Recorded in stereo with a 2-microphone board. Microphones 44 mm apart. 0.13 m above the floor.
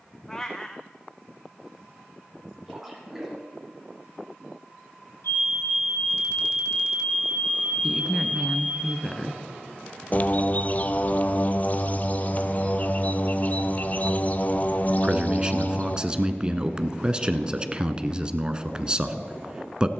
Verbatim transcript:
You ignorant man, you better. Preservation of foxes might be an open question in such counties as Norfolk and Suffolk, but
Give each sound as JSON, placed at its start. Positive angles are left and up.
{"t": 0.3, "sound": "a cat meowing", "side_deg": 15, "distance_m": 1.7}
{"t": 2.7, "sound": "a splash", "side_deg": -10, "distance_m": 8.5}
{"t": 5.2, "sound": "a fire alarm", "side_deg": 75, "distance_m": 8.5}
{"t": 7.8, "sound": "a woman speaking", "side_deg": 0, "distance_m": 1.2}
{"t": 10.1, "sound": "a bird", "side_deg": 35, "distance_m": 0.8}
{"t": 15.0, "sound": "a man speaking", "side_deg": -20, "distance_m": 1.1}